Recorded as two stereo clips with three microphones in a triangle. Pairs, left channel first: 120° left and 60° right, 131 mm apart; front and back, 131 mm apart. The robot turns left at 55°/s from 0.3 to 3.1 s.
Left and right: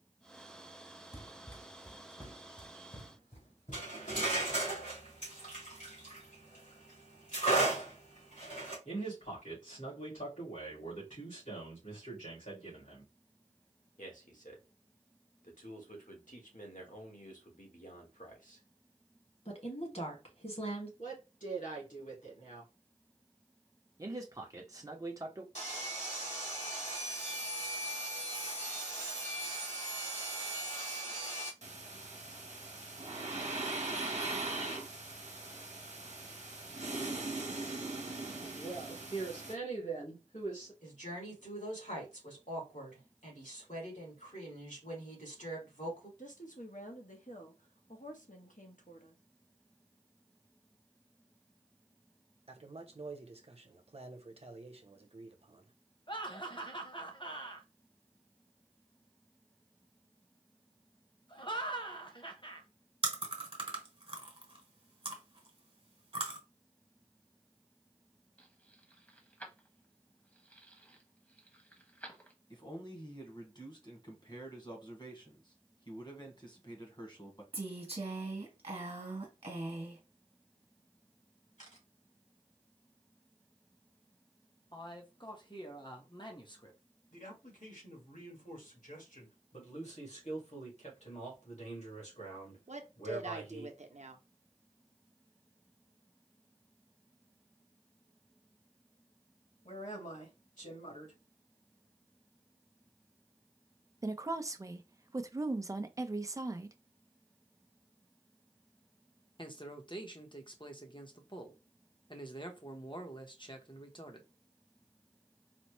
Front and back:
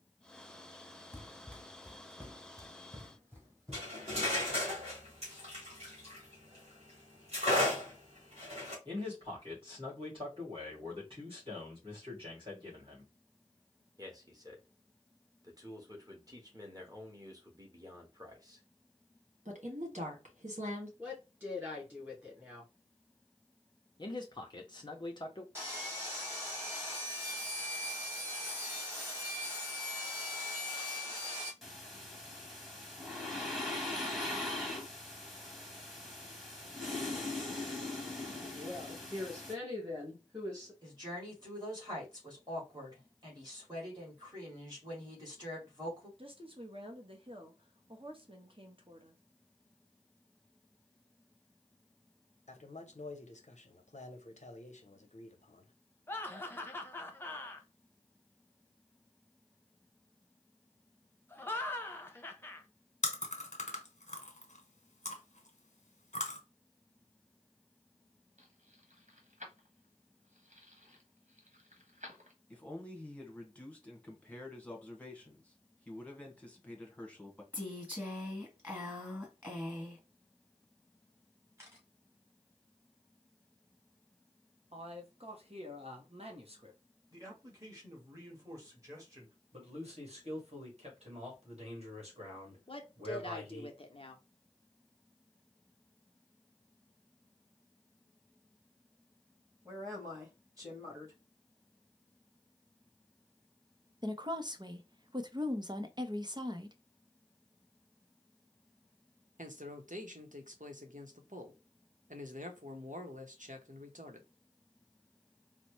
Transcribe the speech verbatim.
In his pocket, snugly tucked away, were the two stones Mister Jenks had given him. Yes, he said. The tools which would teach men their own use would be beyond price. But in the dark, his lamb... What did I do with it now? In his pocket, snugly tucked away... Here is Fanny, then, who is... His journey through those heights was awkward, and he sweated and cringed when he disturbed vocal... Just as we rounded the hill, a horseman came toward us. After much noisy discussion, a plan of retaliation was agreed upon. If only he had reduced and compared his observations, he would have anticipated Herschel by... D J L A. I've got here a manuscript. The application of reinforced suggestion. But Lucy skillfully kept him off the dangerous ground. What did I do he... with it now? Where am I? Jim muttered. Then a crossway with rooms on every side. Hence the rotation takes place against the pole, and is therefore more or less checked and retarded.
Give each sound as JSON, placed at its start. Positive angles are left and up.
{"t": 1.1, "sound": "running footsteps", "azimuth_deg": 75, "distance_m": 1.4}
{"t": 3.7, "sound": "cutlery clinking", "azimuth_deg": 140, "distance_m": 2.0}
{"t": 8.8, "sound": "a man speaking", "azimuth_deg": 135, "distance_m": 2.0}
{"t": 14.0, "sound": "a man speaking", "azimuth_deg": 120, "distance_m": 1.3}
{"t": 19.4, "sound": "a woman speaking", "azimuth_deg": 155, "distance_m": 1.7}
{"t": 21.0, "sound": "a woman speaking", "azimuth_deg": 105, "distance_m": 2.0}
{"t": 24.0, "sound": "a man speaking", "azimuth_deg": -15, "distance_m": 0.6}
{"t": 25.6, "sound": "sawing", "azimuth_deg": 110, "distance_m": 1.7}
{"t": 31.6, "sound": "breathing", "azimuth_deg": -95, "distance_m": 1.1}
{"t": 38.5, "sound": "a woman speaking", "azimuth_deg": 110, "distance_m": 2.0}
{"t": 40.8, "sound": "a woman speaking", "azimuth_deg": 125, "distance_m": 2.5}
{"t": 46.2, "sound": "a woman speaking", "azimuth_deg": 130, "distance_m": 0.9}
{"t": 52.5, "sound": "a man speaking", "azimuth_deg": -25, "distance_m": 0.8}
{"t": 56.1, "sound": "laughter", "azimuth_deg": 75, "distance_m": 0.8}
{"t": 63.0, "sound": "chewing", "azimuth_deg": -20, "distance_m": 1.0}
{"t": 68.4, "sound": "keys jangling", "azimuth_deg": -160, "distance_m": 1.0}
{"t": 72.5, "sound": "a man speaking", "azimuth_deg": 75, "distance_m": 1.1}
{"t": 77.5, "sound": "a woman speaking", "azimuth_deg": -110, "distance_m": 1.3}
{"t": 81.6, "sound": "a camera shutter", "azimuth_deg": 110, "distance_m": 1.9}
{"t": 84.7, "sound": "a man speaking", "azimuth_deg": 165, "distance_m": 0.9}
{"t": 87.1, "sound": "a man speaking", "azimuth_deg": 115, "distance_m": 1.7}
{"t": 89.5, "sound": "a man speaking", "azimuth_deg": 145, "distance_m": 1.7}
{"t": 92.7, "sound": "a woman speaking", "azimuth_deg": -40, "distance_m": 0.7}
{"t": 99.7, "sound": "a woman speaking", "azimuth_deg": 115, "distance_m": 2.5}
{"t": 104.0, "sound": "a woman speaking", "azimuth_deg": -125, "distance_m": 0.5}
{"t": 109.4, "sound": "a man speaking", "azimuth_deg": 175, "distance_m": 0.9}